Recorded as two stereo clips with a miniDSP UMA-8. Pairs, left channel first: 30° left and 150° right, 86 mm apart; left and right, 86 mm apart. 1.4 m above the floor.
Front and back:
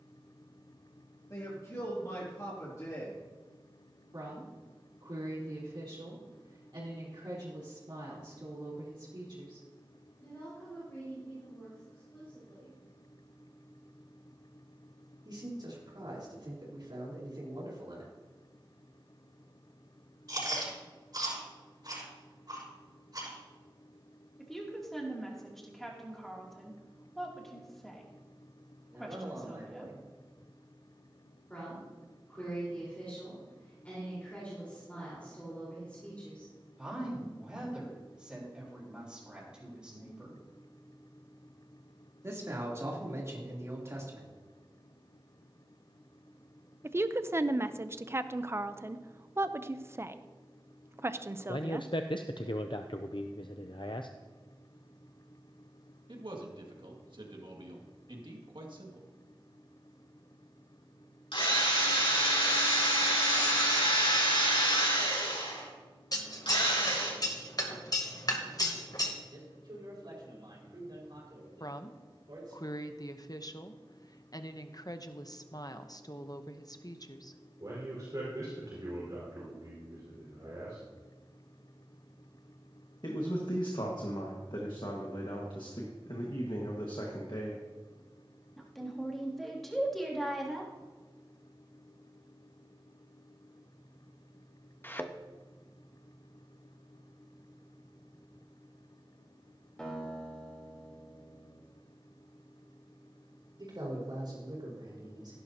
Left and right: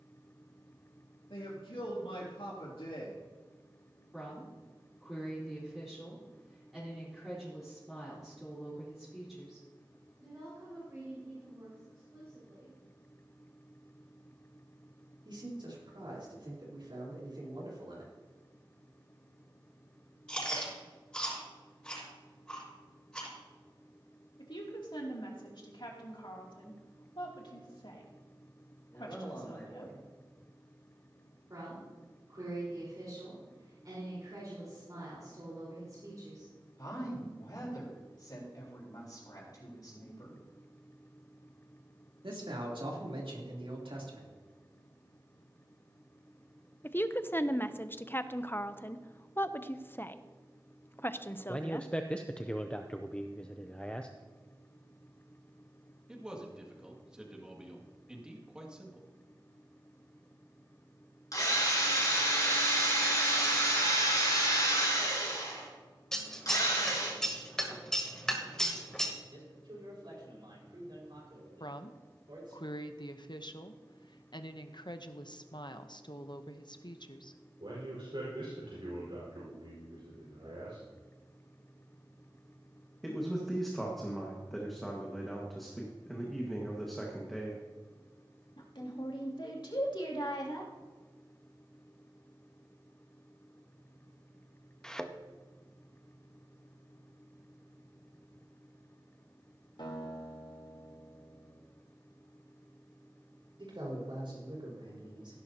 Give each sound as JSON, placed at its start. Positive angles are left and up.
{"t": 1.3, "sound": "a man speaking", "azimuth_deg": 80, "distance_m": 2.5}
{"t": 4.1, "sound": "a woman speaking", "azimuth_deg": 180, "distance_m": 4.0}
{"t": 10.2, "sound": "a woman speaking", "azimuth_deg": -30, "distance_m": 5.0}
{"t": 15.2, "sound": "a man speaking", "azimuth_deg": -115, "distance_m": 3.5}
{"t": 20.3, "sound": "chewing", "azimuth_deg": 170, "distance_m": 6.0}
{"t": 24.4, "sound": "a woman speaking", "azimuth_deg": 115, "distance_m": 2.5}
{"t": 28.9, "sound": "a man speaking", "azimuth_deg": 155, "distance_m": 4.5}
{"t": 31.5, "sound": "a woman speaking", "azimuth_deg": -45, "distance_m": 4.5}
{"t": 36.8, "sound": "a woman speaking", "azimuth_deg": 135, "distance_m": 4.0}
{"t": 42.2, "sound": "a man speaking", "azimuth_deg": -95, "distance_m": 3.0}
{"t": 46.8, "sound": "a woman speaking", "azimuth_deg": 155, "distance_m": 0.6}
{"t": 51.5, "sound": "a man speaking", "azimuth_deg": 10, "distance_m": 0.5}
{"t": 56.1, "sound": "a man speaking", "azimuth_deg": -170, "distance_m": 2.0}
{"t": 61.3, "sound": "a drill", "azimuth_deg": 40, "distance_m": 5.5}
{"t": 66.1, "sound": "scissors", "azimuth_deg": 5, "distance_m": 1.7}
{"t": 69.3, "sound": "a man speaking", "azimuth_deg": -120, "distance_m": 5.0}
{"t": 71.6, "sound": "a woman speaking", "azimuth_deg": 65, "distance_m": 0.8}
{"t": 77.6, "sound": "a man speaking", "azimuth_deg": -100, "distance_m": 4.5}
{"t": 83.0, "sound": "a man speaking", "azimuth_deg": 0, "distance_m": 1.6}
{"t": 88.6, "sound": "a woman speaking", "azimuth_deg": 120, "distance_m": 2.5}
{"t": 94.8, "sound": "a thud", "azimuth_deg": 15, "distance_m": 0.7}
{"t": 99.8, "sound": "a guitar", "azimuth_deg": 110, "distance_m": 3.5}
{"t": 103.6, "sound": "a man speaking", "azimuth_deg": -115, "distance_m": 5.0}